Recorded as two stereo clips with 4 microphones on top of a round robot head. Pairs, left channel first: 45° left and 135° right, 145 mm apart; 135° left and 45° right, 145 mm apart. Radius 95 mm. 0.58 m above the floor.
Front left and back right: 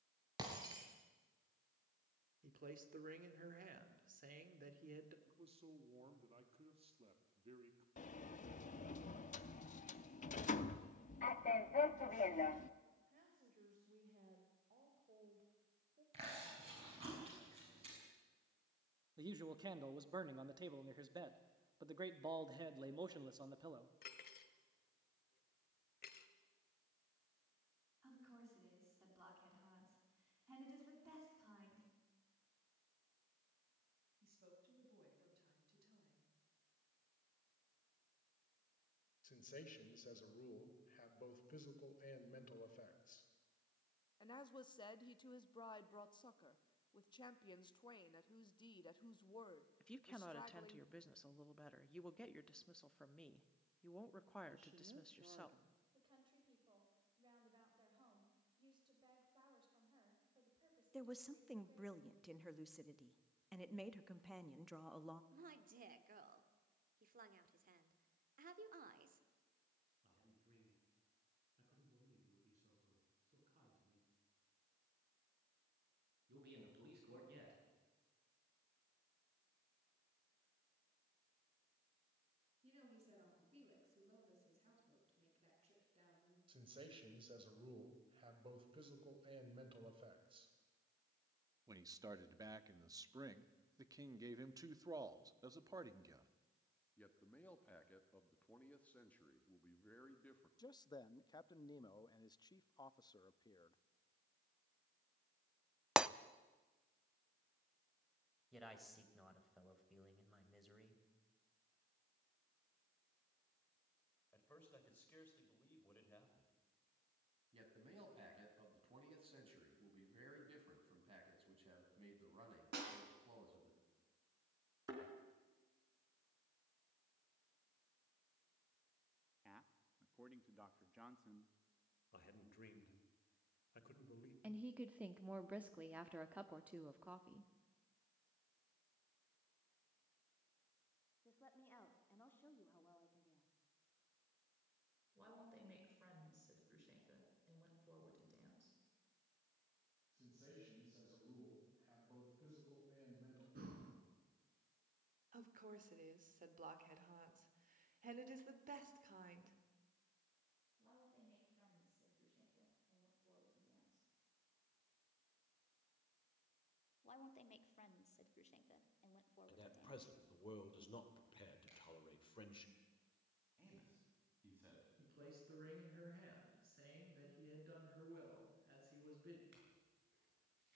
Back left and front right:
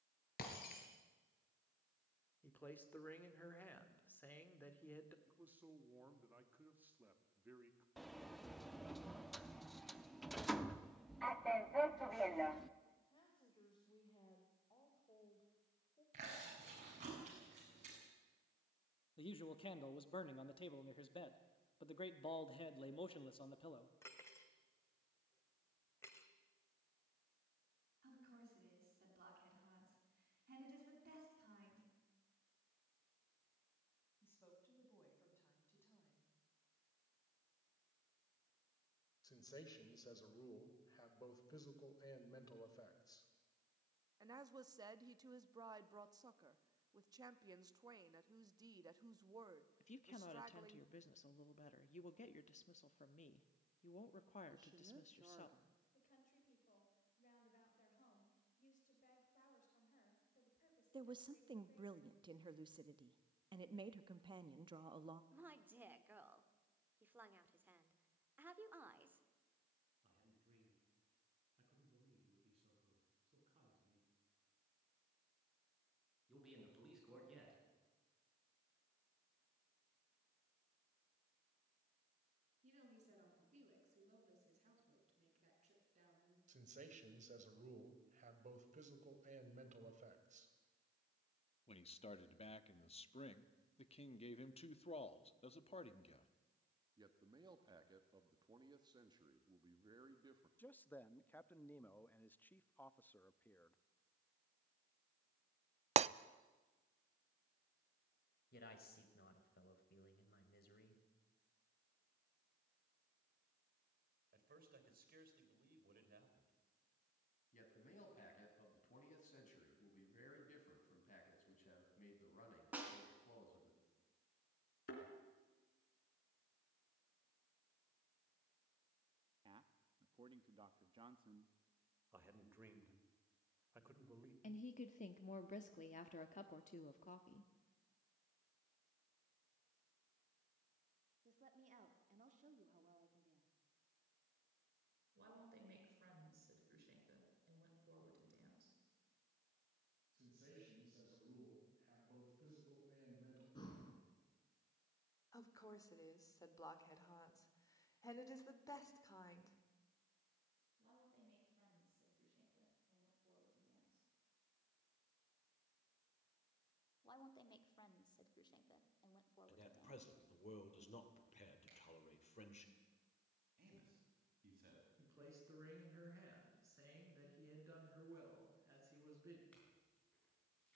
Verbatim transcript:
He placed the ring in her hand, saying that he had It was so warm that I could have slept very Passengers, we had all told The usual candle was burning on the table near his bed, but the great bald head lay motionless on the pillow. Of course it is, said Blockhead Hans, and it is the best kind. He spoke to the boy from time to time. Sensations, as a rule, have both physical and mental effects. And as was said, he to his bride brought succor, with champions twain, at whose deed, at whose word. If you cannot straggling... attend to your business a little better, you will get your dismissal from me. You won't require to dismiss yourself. The country people, round about their home, used to beg flowers from her for the purpose of... There was something brilliant in her lucidity, and it made her companion draw a long... My dear girl, he flung out his hand. Have you eyes? I am free. I couldn't believe you would be so good, so kind to me. You'll be in the police court yet. You know he set Uncle Felix, who loaned us his houseboat, to make that trip down the... Sensations, as a rule, have both physical and mental effects. When he started back in the spring, the king gave him two thralls as a parting gift. Yet the mail packet of the twentieth century will be very different. Just then, Captain Nemo and his chief officer appeared. Yet I seek not a fellow feeling in my misery. At first I could scarcely believe what had happened. Yet the mail packet of the twentieth century will be very different from packets which have made the running or the close of it. According to Doctor Johnson, I hadn't dreamed. I couldn't believe it. And he could think more briskly after a cup or two of coffee. Just let me out, and I'll show you how well I can dance. Why won't they make friends, said Grushenka, and went forward to dance. Sensations, as a rule, have both physical and mental... Of course it is, said Blockhead Hans, and it is the best kind. Why won't they make friends, said Grushenka, and went forward to dance. Why won't they make friends, said Grushenka, and went forward to dance. At present, the world is not prepared to tolerate friendship. Yes, he said. He placed the ring in her hand, saying that he had done her will, as he was bidden.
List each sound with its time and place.
0.4 s breaking glass: 160° left, 4 m
2.4 s a man speaking: 145° right, 2.0 m
5.2 s a man speaking: 115° right, 1.6 m
8.0 s a sliding door: 45° left, 0.8 m
12.8 s a woman speaking: 165° right, 2.5 m
16.1 s chewing: 85° right, 7 m
19.2 s a man speaking: 170° left, 1.0 m
24.0 s cutlery clinking: 60° left, 1.6 m
28.0 s a woman speaking: 65° right, 7.5 m
34.2 s a woman speaking: 150° right, 5.5 m
39.2 s a man speaking: 70° left, 2.5 m
44.2 s a woman speaking: 5° left, 1.1 m
49.8 s a woman speaking: 125° left, 0.8 m
54.5 s a woman speaking: 105° right, 1.1 m
55.9 s a woman speaking: 165° left, 4 m
60.9 s a woman speaking: 50° right, 0.9 m
65.3 s a woman speaking: 120° right, 1.5 m
70.0 s a man speaking: 95° right, 8 m
76.3 s a man speaking: 130° right, 7.5 m
82.6 s a woman speaking: 85° right, 6.5 m
86.5 s a man speaking: 80° right, 3 m
91.7 s a man speaking: 165° left, 1.1 m
97.0 s a man speaking: 25° right, 1.3 m
100.6 s a man speaking: 70° left, 0.7 m
106.0 s breaking glass: 55° right, 0.5 m
108.5 s a man speaking: 135° left, 3 m
114.3 s a man speaking: 35° right, 4 m
117.5 s a man speaking: 170° left, 5 m
122.7 s a snare drum: 125° right, 3 m
124.9 s a thud: 155° left, 4 m
129.4 s a man speaking: 55° right, 0.9 m
132.1 s a man speaking: 30° left, 2 m
134.4 s a woman speaking: 145° left, 0.9 m
141.2 s a woman speaking: 30° right, 1.5 m
145.2 s a woman speaking: 60° right, 7.5 m
150.1 s a man speaking: 65° right, 6 m
153.6 s breathing: 160° right, 3 m
155.3 s a woman speaking: 160° right, 1.9 m
160.8 s a woman speaking: 95° right, 9 m
167.0 s a woman speaking: 80° left, 1.6 m
169.5 s a man speaking: 95° left, 2.5 m
171.7 s a finger snap: 90° right, 8.5 m
173.6 s a man speaking: 60° right, 5.5 m
175.0 s a man speaking: 115° right, 8.5 m
179.5 s a clink: 145° right, 6.5 m